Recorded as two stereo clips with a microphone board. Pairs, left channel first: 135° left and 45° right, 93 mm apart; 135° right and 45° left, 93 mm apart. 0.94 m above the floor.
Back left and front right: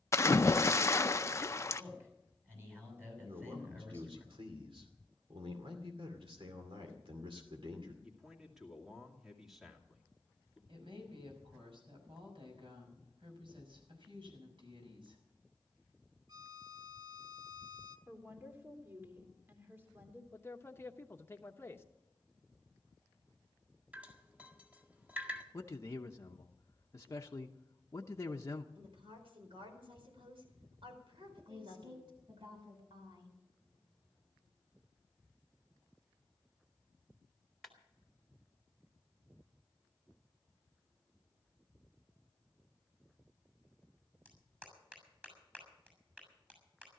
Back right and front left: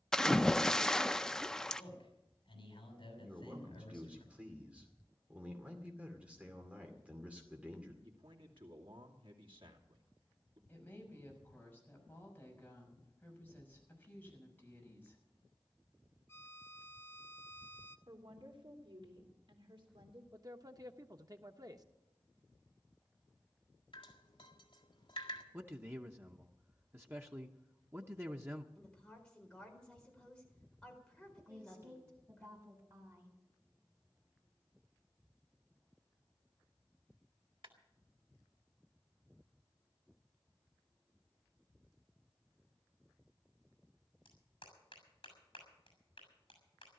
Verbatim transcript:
You're welcome to do as you please. Only it might be better to stay all night than risk the danger. He pointed to a long, heavy sapling. It may be, of course, that Waldagon represents a fusion of deities. Her wonderful beauty and her splendid... But there are plenty of people to take my place. What do they resemble? Especially, what do they resemble? The parks and gardens, I suppose, are perfectly lovely. Escaped the Bappa's eye.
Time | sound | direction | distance
0.1 | a splash | 145° left | 0.5 m
1.8 | a man speaking | 110° right | 6.5 m
3.2 | a man speaking | 30° right | 2.5 m
8.0 | a man speaking | 45° left | 2.5 m
10.7 | a woman speaking | 65° right | 6 m
16.3 | a violin | 80° right | 1.3 m
18.1 | a woman speaking | 20° left | 3 m
20.3 | a man speaking | 80° left | 1.1 m
23.9 | dripping | 120° right | 1.8 m
25.5 | a man speaking | 95° left | 0.8 m
28.8 | a woman speaking | 55° right | 4.5 m
31.5 | a woman speaking | 15° right | 6 m
37.6 | a clap | 50° left | 2.5 m
44.2 | a clap | 120° right | 6.5 m